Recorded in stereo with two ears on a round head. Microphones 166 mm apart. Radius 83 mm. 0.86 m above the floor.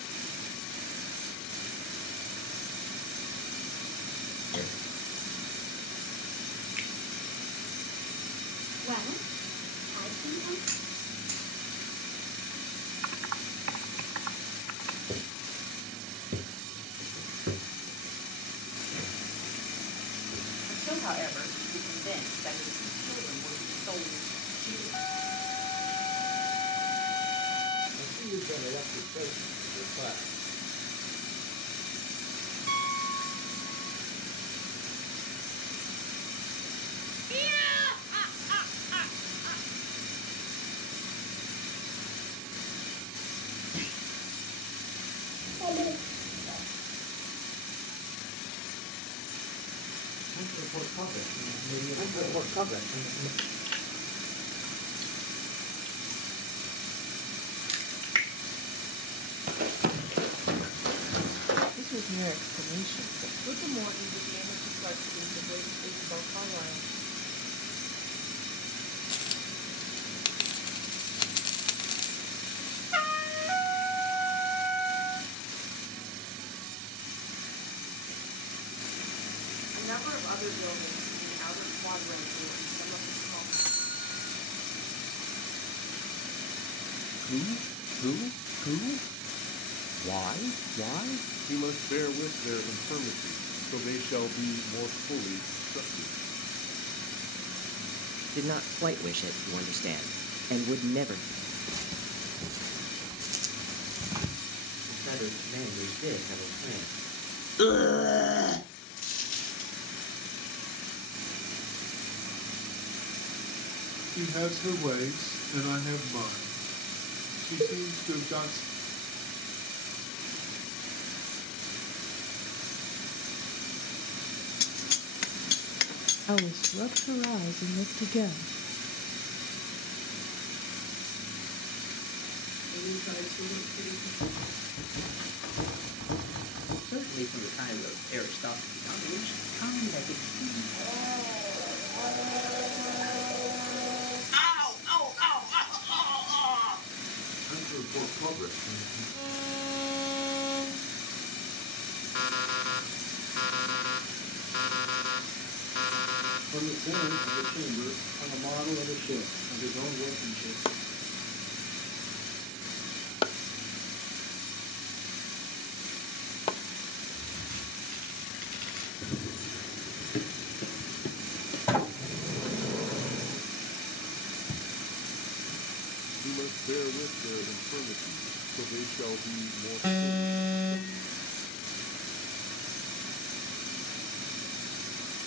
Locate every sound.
4.5 s a clunk: 45° left (ahead or behind), 0.7 m
6.8 s a finger snap: 10° right (ahead or behind), 1.2 m
8.8 s a woman speaking: 35° right (ahead or behind), 3.5 m
10.7 s a camera shutter: 85° right, 4 m
13.0 s typing on a keyboard: 80° right, 0.6 m
15.1 s footsteps: 20° right (ahead or behind), 0.8 m; by 20.5 s 75° right (ahead or behind), 4.5 m
20.7 s a woman speaking: 15° left (ahead or behind), 5 m
24.9 s a trumpet: 25° left (ahead or behind), 1.1 m
28.0 s a man speaking: 45° right (ahead or behind), 3 m
32.7 s a piano: 60° right (ahead or behind), 3 m
37.3 s laughter: 45° right (ahead or behind), 1.1 m
43.7 s a clunk: 10° right (ahead or behind), 1.7 m
45.4 s a child speaking: 25° right (ahead or behind), 1.9 m
50.4 s a man speaking: 40° left (ahead or behind), 4.5 m
52.0 s a man speaking: 45° right (ahead or behind), 3 m
53.4 s crushing: 25° right (ahead or behind), 3 m
57.7 s chewing: 35° right (ahead or behind), 1.1 m
59.5 s running footsteps: 45° right (ahead or behind), 1.4 m; by 61.7 s 70° right (ahead or behind), 2 m
61.8 s a woman speaking: 25° right (ahead or behind), 0.9 m
63.5 s a woman speaking: 30° right (ahead or behind), 1.5 m
69.1 s a dropped coin: 25° left (ahead or behind), 0.7 m
72.9 s a trumpet: 10° right (ahead or behind), 1.6 m
79.7 s a woman speaking: 70° right (ahead or behind), 3 m
83.5 s a bell: 10° right (ahead or behind), 1.1 m
87.2 s a man speaking: 30° left (ahead or behind), 0.8 m
91.5 s a man speaking: 45° left (ahead or behind), 0.9 m
98.3 s a man speaking: 50° right (ahead or behind), 0.6 m
101.3 s tearing paper: 20° right (ahead or behind), 0.9 m
104.8 s a man speaking: 65° right (ahead or behind), 3.5 m
107.6 s a scream: 70° left (ahead or behind), 2.5 m
109.0 s a dropped coin: 50° left (ahead or behind), 4 m
114.2 s a man speaking: 25° right (ahead or behind), 2.5 m
117.6 s a cowbell: 30° right (ahead or behind), 2.0 m
124.6 s scissors: 55° left (ahead or behind), 0.7 m
126.3 s a woman speaking: 45° left (ahead or behind), 0.6 m
132.7 s a woman speaking: 65° left (ahead or behind), 3.5 m
134.2 s a rattle: 75° left (ahead or behind), 2 m
136.9 s a man speaking: 60° left (ahead or behind), 1.7 m
140.7 s a blender: 35° right (ahead or behind), 4 m
144.3 s a shout: 55° left (ahead or behind), 1.7 m
147.5 s a man speaking: 70° left (ahead or behind), 3.5 m
149.1 s a violin: 20° left (ahead or behind), 1.3 m
152.2 s an alarm clock: 60° left (ahead or behind), 1.4 m
156.5 s a man speaking: 25° right (ahead or behind), 2.5 m
160.7 s chopping: 30° left (ahead or behind), 0.7 m
167.1 s a crack: 50° right (ahead or behind), 4 m
169.0 s running footsteps: 10° left (ahead or behind), 0.8 m; by 171.6 s 55° left (ahead or behind), 1.8 m
171.7 s a sliding door: 10° left (ahead or behind), 5.5 m
174.5 s footsteps: 25° left (ahead or behind), 3.5 m; by 175.6 s 50° left (ahead or behind), 3.5 m
176.2 s a man speaking: 40° left (ahead or behind), 0.8 m
179.8 s an alarm: 15° right (ahead or behind), 3.5 m